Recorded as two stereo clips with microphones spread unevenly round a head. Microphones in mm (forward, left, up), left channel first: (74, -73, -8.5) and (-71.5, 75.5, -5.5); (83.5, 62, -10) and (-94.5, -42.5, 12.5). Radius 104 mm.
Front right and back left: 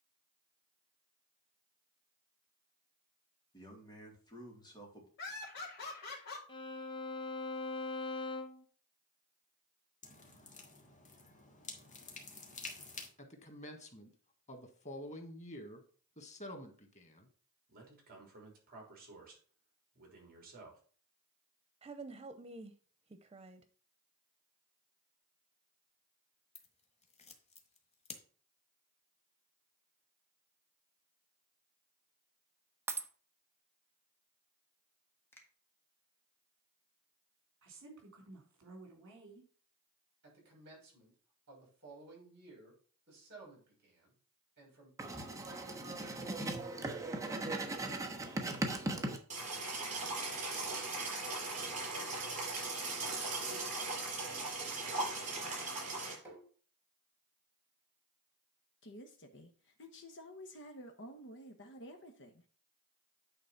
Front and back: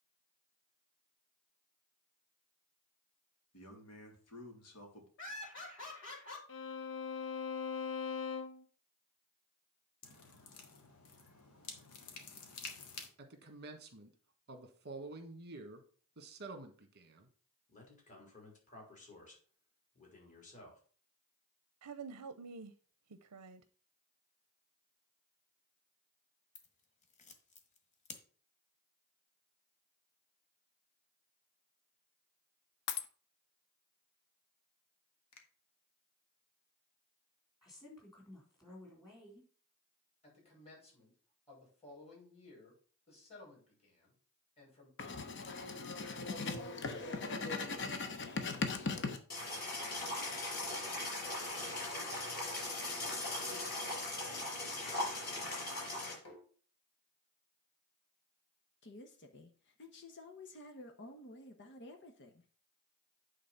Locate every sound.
3.5 s a man speaking: 25° left, 2.5 m
5.2 s laughter: 10° right, 2 m
6.5 s a violin: 20° left, 1.0 m
10.0 s dripping: 10° left, 1.7 m
13.2 s a man speaking: 105° right, 1.5 m
17.7 s a man speaking: 85° left, 3.5 m
21.8 s a woman speaking: 155° right, 0.6 m
26.6 s scissors: 10° right, 1.3 m
32.9 s breaking glass: 60° left, 0.7 m
35.3 s a finger snap: 35° left, 1.5 m
37.6 s a woman speaking: 105° left, 3.5 m
40.2 s a man speaking: 90° left, 5.5 m
45.0 s writing: 60° left, 1.0 m
49.3 s boiling: 80° left, 4.5 m
56.2 s tapping: 55° left, 4 m
58.8 s a woman speaking: 10° right, 1.1 m